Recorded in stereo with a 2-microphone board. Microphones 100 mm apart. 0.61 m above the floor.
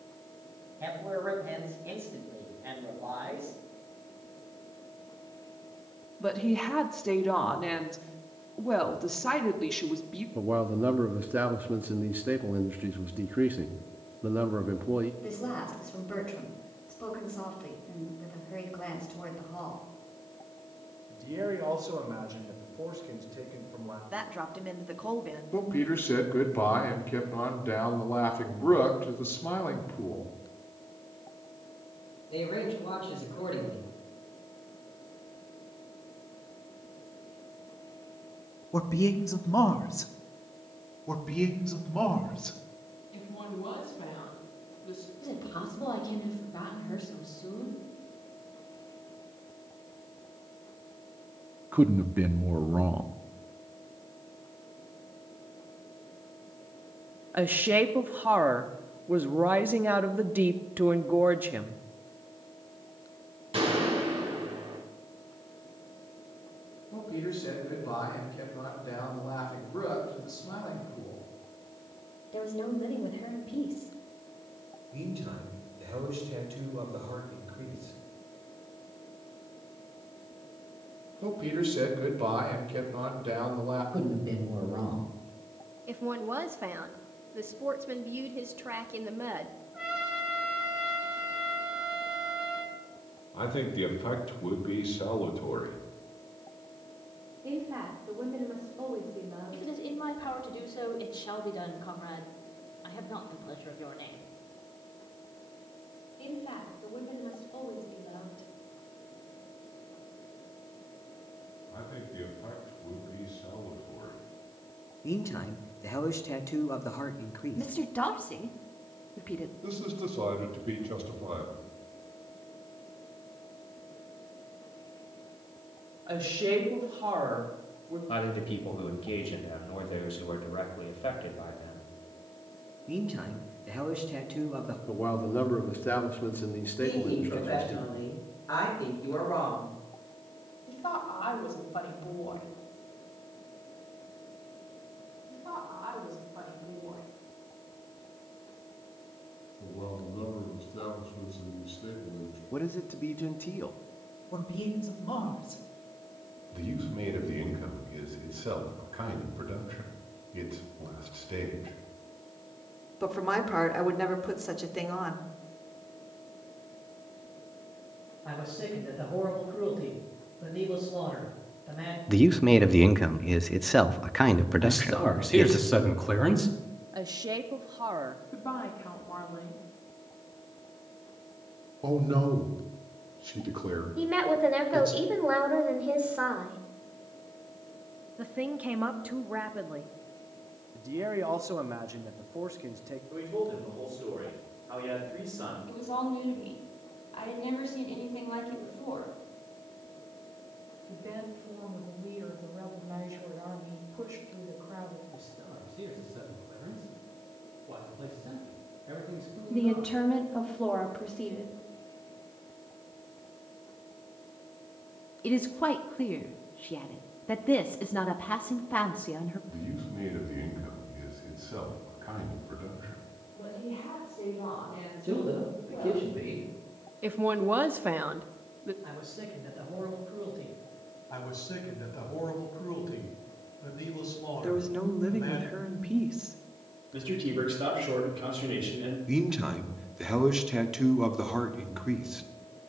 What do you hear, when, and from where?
0.8 s a man speaking: 25° right (ahead or behind), 4 m
6.2 s a woman speaking: 5° left (ahead or behind), 0.9 m
10.3 s a man speaking: 20° right (ahead or behind), 0.6 m
15.2 s a woman speaking: 10° left (ahead or behind), 3.5 m
21.1 s a man speaking: 40° right (ahead or behind), 2 m
24.1 s a man speaking: 15° right (ahead or behind), 0.9 m
25.5 s a man speaking: 20° left (ahead or behind), 1.5 m
32.3 s a man speaking: 65° left (ahead or behind), 6 m
38.7 s a man speaking: 30° left (ahead or behind), 0.8 m
41.1 s a man speaking: 10° left (ahead or behind), 1.4 m
43.1 s a woman speaking: 70° left (ahead or behind), 4.5 m
45.2 s a woman speaking: 40° left (ahead or behind), 3.5 m
51.7 s a man speaking: 15° right (ahead or behind), 0.6 m
57.3 s a woman speaking: 20° right (ahead or behind), 0.6 m
63.5 s a gunshot: 65° right (ahead or behind), 6 m
66.9 s a man speaking: 35° left (ahead or behind), 6 m
72.3 s a woman speaking: 70° left (ahead or behind), 2.5 m
74.9 s a man speaking: 80° right, 7 m
81.2 s a man speaking: 65° right (ahead or behind), 2.5 m
83.9 s a man speaking: 45° right (ahead or behind), 3.5 m
85.9 s a woman speaking: 25° right (ahead or behind), 0.7 m
89.7 s a trumpet: 10° right (ahead or behind), 2.5 m
93.3 s a man speaking: 65° left (ahead or behind), 2 m
97.4 s a woman speaking: 35° right (ahead or behind), 1.9 m
99.5 s a woman speaking: 45° left (ahead or behind), 1.8 m
106.2 s a woman speaking: 70° left (ahead or behind), 3.5 m
111.7 s a man speaking: 40° left (ahead or behind), 3 m
115.0 s a man speaking: 30° left (ahead or behind), 0.9 m
117.5 s a woman speaking: 15° left (ahead or behind), 1.1 m
119.6 s a man speaking: 70° right (ahead or behind), 3 m
126.1 s a woman speaking: 55° right (ahead or behind), 3.5 m
128.1 s a man speaking: 75° left (ahead or behind), 2.5 m
132.9 s a man speaking: 10° right (ahead or behind), 1.1 m
134.9 s a man speaking: 20° left (ahead or behind), 1.4 m
136.8 s a woman speaking: 30° left (ahead or behind), 7 m
140.7 s a woman speaking: 75° left (ahead or behind), 3 m
145.3 s a woman speaking: 40° right (ahead or behind), 5.5 m
149.6 s a man speaking: 85° left, 5 m
152.5 s a man speaking: 20° left (ahead or behind), 0.6 m
154.3 s a man speaking: 65° left (ahead or behind), 2.5 m
156.5 s a man speaking: 65° right (ahead or behind), 2.5 m
163.0 s a woman speaking: centre (ahead or behind), 1.4 m
168.2 s a man speaking: 5° right (ahead or behind), 3 m
172.1 s a man speaking: centre (ahead or behind), 0.5 m
174.6 s a man speaking: centre (ahead or behind), 1.2 m
176.9 s a woman speaking: 40° right (ahead or behind), 0.7 m
178.3 s a woman speaking: 30° left (ahead or behind), 1.5 m
181.8 s a man speaking: 50° right (ahead or behind), 1.7 m
184.0 s a woman speaking: 15° right (ahead or behind), 1.6 m
188.2 s a woman speaking: 15° right (ahead or behind), 0.7 m
190.8 s a man speaking: 30° right (ahead or behind), 0.7 m
193.1 s a man speaking: 35° right (ahead or behind), 7.5 m
195.7 s a woman speaking: 80° left, 4.5 m
200.9 s a woman speaking: 30° right (ahead or behind), 3 m
205.1 s a man speaking: 75° right (ahead or behind), 5 m
209.5 s a woman speaking: centre (ahead or behind), 1.3 m
215.2 s a woman speaking: 15° left (ahead or behind), 0.6 m
219.5 s a man speaking: 45° right (ahead or behind), 3.5 m
223.3 s a woman speaking: 80° left, 5.5 m
225.0 s a man speaking: 35° right (ahead or behind), 6 m
227.0 s a woman speaking: 20° right (ahead or behind), 0.6 m
228.8 s a man speaking: 45° right (ahead or behind), 6.5 m
231.1 s a man speaking: 35° left (ahead or behind), 3.5 m
234.4 s a woman speaking: 10° right (ahead or behind), 1.1 m
236.9 s a man speaking: 55° right (ahead or behind), 7 m
239.1 s a man speaking: 5° right (ahead or behind), 1.1 m